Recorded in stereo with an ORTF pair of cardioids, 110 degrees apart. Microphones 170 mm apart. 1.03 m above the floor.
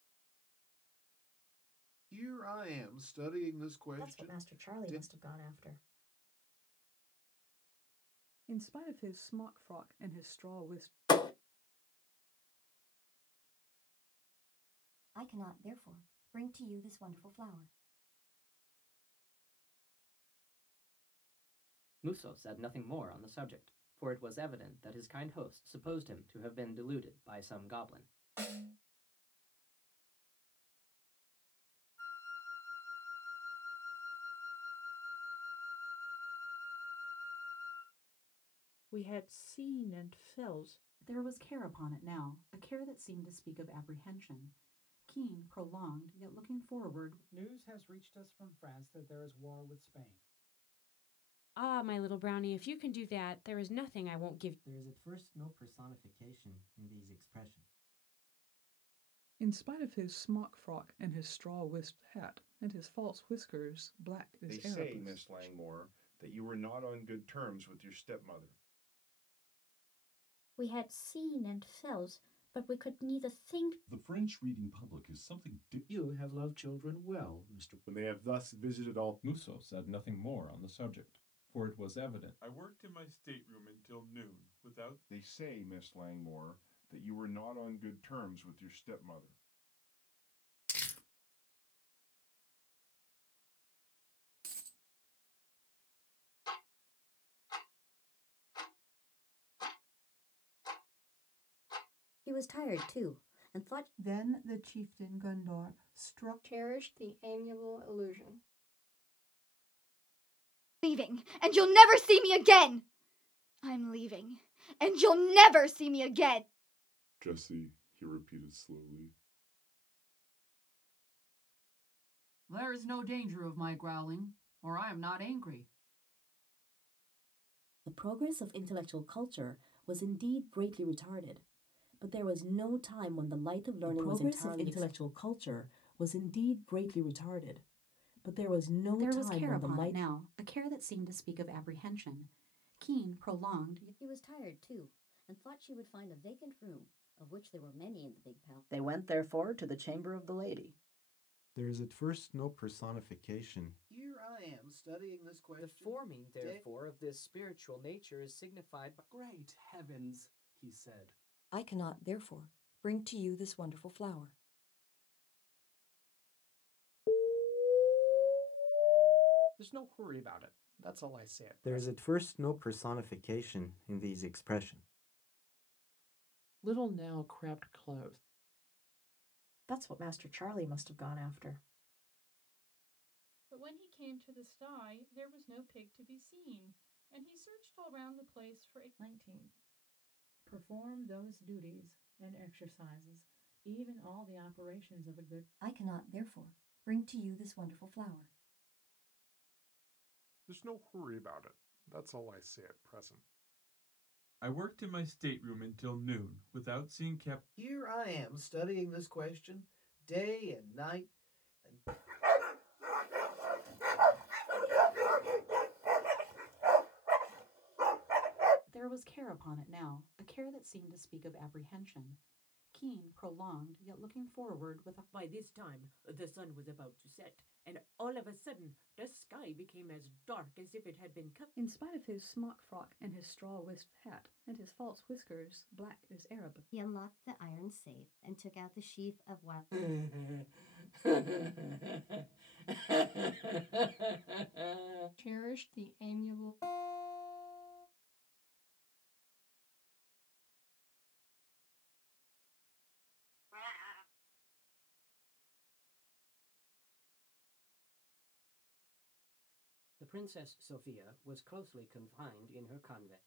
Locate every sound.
2.1 s a man speaking: 5° right, 1.3 m
4.0 s a woman speaking: 15° right, 1.7 m
8.5 s a woman speaking: 15° right, 0.7 m
11.1 s a thud: 25° left, 0.8 m
15.2 s a woman speaking: 15° right, 1.9 m
22.0 s a man speaking: 10° right, 1.3 m
28.4 s a snare drum: 15° right, 1.8 m
32.0 s a flute: 15° left, 0.7 m
38.9 s a woman speaking: 45° left, 0.5 m
41.0 s a woman speaking: 5° left, 1.3 m
47.3 s a man speaking: 5° right, 1.7 m
51.6 s a woman speaking: 65° left, 0.6 m
54.6 s a man speaking: 20° right, 1.9 m
59.4 s a woman speaking: 60° right, 0.6 m
64.5 s a man speaking: 45° right, 1.1 m
70.6 s a woman speaking: 20° left, 0.9 m
73.9 s a man speaking: 25° right, 1.5 m
75.9 s a man speaking: straight ahead, 1.7 m
77.9 s a man speaking: 50° right, 0.8 m
79.2 s a man speaking: 35° left, 1.6 m
82.4 s a man speaking: 15° left, 1.3 m
85.1 s a man speaking: 35° left, 1.1 m
90.7 s crumpling: 10° left, 1.2 m
94.4 s a dropped coin: 55° right, 0.9 m
96.5 s ticking: 25° left, 1.1 m
102.3 s a woman speaking: 15° left, 0.9 m
104.0 s a woman speaking: 15° right, 1.9 m
106.4 s a woman speaking: 10° right, 1.5 m
110.8 s a shout: 5° right, 0.6 m
117.2 s a man speaking: 50° right, 1.0 m
122.5 s a woman speaking: 15° right, 1.9 m
127.9 s a woman speaking: 25° right, 1.0 m
133.9 s a woman speaking: 30° left, 1.2 m
138.9 s a woman speaking: 65° right, 0.9 m
144.0 s a woman speaking: 25° left, 1.0 m
148.7 s a man speaking: 15° right, 0.8 m
151.6 s a man speaking: 60° left, 0.7 m
153.9 s a man speaking: 30° right, 1.0 m
155.6 s a man speaking: 25° left, 0.8 m
159.1 s a man speaking: 20° right, 1.2 m
161.5 s a woman speaking: 35° left, 0.5 m
167.1 s an explosion: 70° left, 0.6 m
169.6 s a man speaking: 30° right, 0.8 m
171.7 s a man speaking: 15° left, 0.7 m
176.6 s a woman speaking: straight ahead, 1.1 m
179.7 s a woman speaking: 10° right, 1.3 m
183.5 s a woman speaking: 30° right, 1.3 m
189.0 s a woman speaking: 35° right, 1.1 m
195.6 s a woman speaking: 65° right, 1.2 m
200.5 s a man speaking: 15° right, 0.7 m
204.4 s a man speaking: 20° right, 1.9 m
207.6 s a man speaking: 10° left, 1.4 m
211.9 s a dog barking: 15° right, 1.7 m
218.7 s a woman speaking: 5° right, 1.5 m
225.1 s a woman speaking: 10° right, 1.2 m
231.6 s a woman speaking: 10° right, 1.1 m
236.7 s a woman speaking: 45° left, 1.0 m
239.7 s laughter: 20° right, 1.3 m
245.2 s a woman speaking: 30° left, 1.2 m
246.6 s a guitar: 15° left, 1.5 m
253.5 s a cat meowing: 10° right, 1.2 m
260.0 s a man speaking: 10° right, 0.9 m